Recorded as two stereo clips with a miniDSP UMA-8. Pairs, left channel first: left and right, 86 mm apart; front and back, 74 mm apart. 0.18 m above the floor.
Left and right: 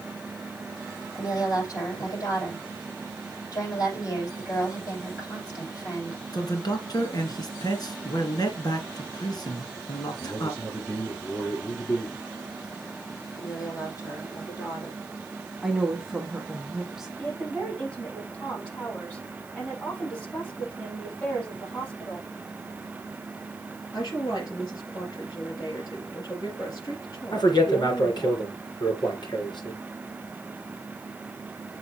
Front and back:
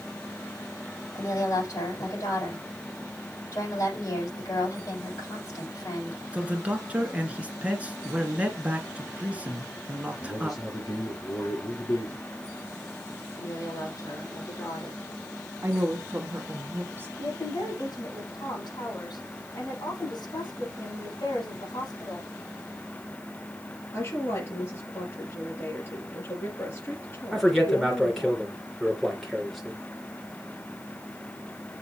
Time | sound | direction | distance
1.1 | a woman speaking | 45° left | 6.5 m
6.3 | a man speaking | 110° left | 2 m
10.2 | a man speaking | 35° left | 3.5 m
13.3 | a woman speaking | 45° left | 5.5 m
15.6 | a woman speaking | 170° right | 1.3 m
17.2 | a woman speaking | 20° left | 5.5 m
23.9 | a woman speaking | 50° left | 4 m
27.3 | a man speaking | 90° left | 3 m